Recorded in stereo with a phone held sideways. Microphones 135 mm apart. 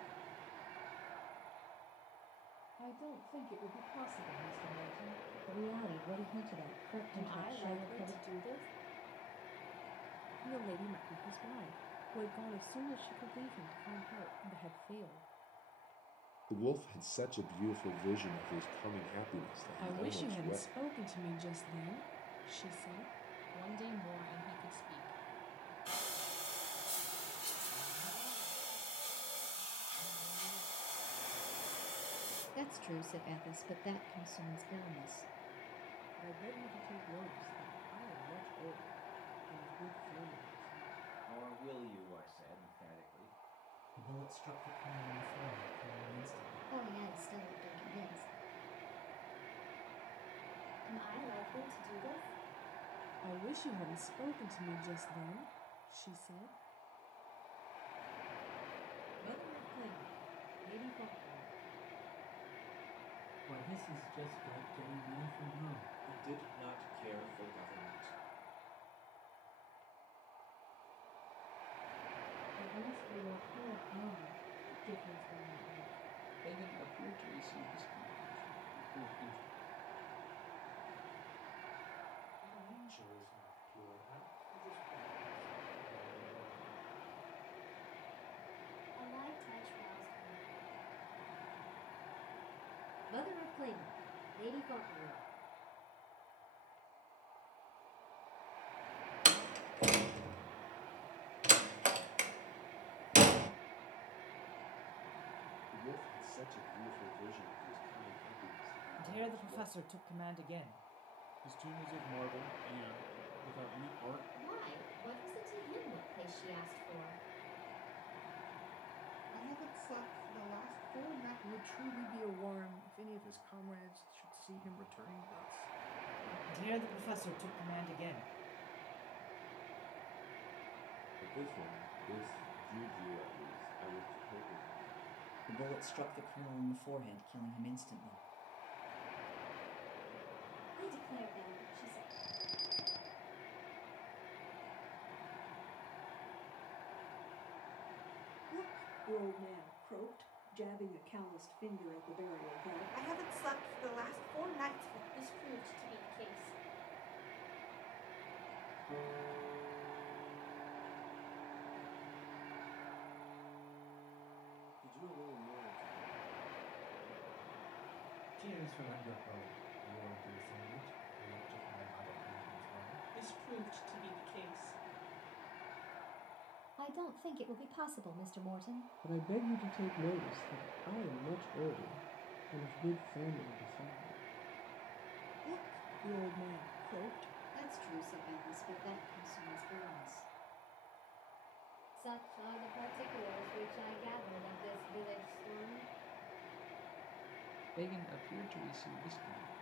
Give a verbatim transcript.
I don't think it would be possible, Mister Milton. The reality of what he hinted at crept into that shadow covered to do this? The lady might be his wife, who had gone as soon as she could leave him to find help, but had failed. The wolf had such a beautiful vision of his coming happiness that he I wish you hadn't wept. spoken to me just then, she said. One day more and he could speak. That's true, said Athos, but that concerns illness. I bet you to take notice that I am much older and good feelings. Or will you, I said emphatically. The bullet struck the corner on the floor for an instant. Oh, yeah, still looked unconvinced. Am I likely to do this? I wish you hadn't spoken to me just then, she said. Mother of Clinton, Lady Faulkner. Why, this is just like getting money from home. He did not care for government. I asked for your whole honor. Difference will not make. They didn't appear to receive this communication. An angel is not pure. How is this practice? A light touch roused me. Mother of Clayton, Lady Fauntleroy. The wolf had such a beautiful vision of his coming happiness. And here the professor took command again. His tune was of marble, and without any art. Why? What was it to him what place she asked for? I haven't slept for the last four nights. It would truly be a warm if any of his comrades should see him returning thus. And here the professor took command again. At this one, this juju at least, I was hoping. The bullet struck the colonel in the forehead, killing him instantly. I declare then, she said. Look, the old man croaked, jabbing a calloused finger at the burial bed. I haven't slept for the last four nights. This proved to be the case. He drew a little nearer to me. Cheers for that good boat. War to the sandwich, electrified by the as well. This proved to be the case. I don't think it will be possible, Mister Morton. But I beg you to take notice that I am much older and of good family beside me. Look, the old man croaked. That's true, said Athos, but that concerns illness. Such are the particulars which I gathered of this village story. Fagin appeared to receive this command.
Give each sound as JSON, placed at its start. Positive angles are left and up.
{"t": 2.8, "sound": "a woman speaking", "side_deg": 45, "distance_m": 1.2}
{"t": 5.5, "sound": "a woman speaking", "side_deg": -35, "distance_m": 0.8}
{"t": 7.1, "sound": "a woman speaking", "side_deg": 45, "distance_m": 1.0}
{"t": 10.4, "sound": "a woman speaking", "side_deg": 10, "distance_m": 0.6}
{"t": 16.5, "sound": "a man speaking", "side_deg": 70, "distance_m": 0.7}
{"t": 19.8, "sound": "a woman speaking", "side_deg": -5, "distance_m": 0.7}
{"t": 23.5, "sound": "a woman speaking", "side_deg": -35, "distance_m": 0.7}
{"t": 25.9, "sound": "breathing", "side_deg": 40, "distance_m": 3.0}
{"t": 32.5, "sound": "a woman speaking", "side_deg": 75, "distance_m": 0.6}
{"t": 36.2, "sound": "a woman speaking", "side_deg": -10, "distance_m": 0.9}
{"t": 41.3, "sound": "a man speaking", "side_deg": 5, "distance_m": 1.4}
{"t": 44.0, "sound": "a man speaking", "side_deg": -90, "distance_m": 3.0}
{"t": 46.7, "sound": "a woman speaking", "side_deg": -80, "distance_m": 1.5}
{"t": 50.9, "sound": "a woman speaking", "side_deg": -65, "distance_m": 2.0}
{"t": 53.2, "sound": "a woman speaking", "side_deg": -20, "distance_m": 0.7}
{"t": 59.2, "sound": "a woman speaking", "side_deg": -80, "distance_m": 1.2}
{"t": 63.5, "sound": "a man speaking", "side_deg": 25, "distance_m": 2.5}
{"t": 66.1, "sound": "a man speaking", "side_deg": -75, "distance_m": 2.5}
{"t": 72.6, "sound": "a woman speaking", "side_deg": -65, "distance_m": 2.0}
{"t": 76.4, "sound": "a man speaking", "side_deg": -40, "distance_m": 1.8}
{"t": 82.4, "sound": "a man speaking", "side_deg": 75, "distance_m": 3.0}
{"t": 89.0, "sound": "a woman speaking", "side_deg": 40, "distance_m": 3.5}
{"t": 93.1, "sound": "a woman speaking", "side_deg": -75, "distance_m": 2.0}
{"t": 99.2, "sound": "a door slam", "side_deg": -65, "distance_m": 0.8}
{"t": 105.7, "sound": "a man speaking", "side_deg": -85, "distance_m": 1.8}
{"t": 109.0, "sound": "a man speaking", "side_deg": -40, "distance_m": 0.9}
{"t": 111.4, "sound": "a man speaking", "side_deg": -45, "distance_m": 0.9}
{"t": 114.3, "sound": "a woman speaking", "side_deg": 45, "distance_m": 3.5}
{"t": 119.3, "sound": "a woman speaking", "side_deg": 85, "distance_m": 1.9}
{"t": 121.4, "sound": "a man speaking", "side_deg": -10, "distance_m": 1.0}
{"t": 126.5, "sound": "a man speaking", "side_deg": 55, "distance_m": 1.2}
{"t": 131.2, "sound": "a man speaking", "side_deg": -75, "distance_m": 0.8}
{"t": 135.5, "sound": "a man speaking", "side_deg": 65, "distance_m": 1.2}
{"t": 140.8, "sound": "a woman speaking", "side_deg": 65, "distance_m": 2.0}
{"t": 142.1, "sound": "an alarm", "side_deg": 0, "distance_m": 0.7}
{"t": 148.5, "sound": "a woman speaking", "side_deg": 90, "distance_m": 2.5}
{"t": 152.9, "sound": "a woman speaking", "side_deg": 0, "distance_m": 1.7}
{"t": 155.1, "sound": "a woman speaking", "side_deg": 85, "distance_m": 3.0}
{"t": 158.9, "sound": "a piano", "side_deg": 10, "distance_m": 1.4}
{"t": 164.8, "sound": "a man speaking", "side_deg": -40, "distance_m": 1.0}
{"t": 168.4, "sound": "a man speaking", "side_deg": 55, "distance_m": 2.0}
{"t": 173.1, "sound": "a woman speaking", "side_deg": 55, "distance_m": 2.5}
{"t": 176.8, "sound": "a woman speaking", "side_deg": -35, "distance_m": 1.1}
{"t": 179.0, "sound": "a woman speaking", "side_deg": 40, "distance_m": 0.5}
{"t": 185.4, "sound": "a woman speaking", "side_deg": -60, "distance_m": 0.9}
{"t": 187.5, "sound": "a woman speaking", "side_deg": -80, "distance_m": 2.0}
{"t": 192.0, "sound": "a woman speaking", "side_deg": 65, "distance_m": 1.8}
{"t": 197.8, "sound": "a man speaking", "side_deg": 5, "distance_m": 1.0}